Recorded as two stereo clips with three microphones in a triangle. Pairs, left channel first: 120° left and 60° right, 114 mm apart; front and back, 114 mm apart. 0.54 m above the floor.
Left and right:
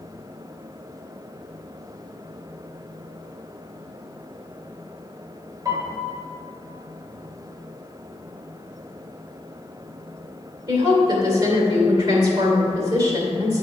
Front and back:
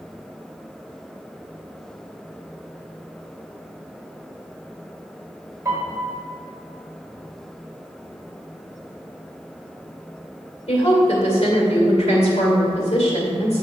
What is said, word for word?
We hope that this interview would transform your position and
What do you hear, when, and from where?
5.7 s a piano: 115° right, 1.4 m
10.7 s a woman speaking: 10° right, 2 m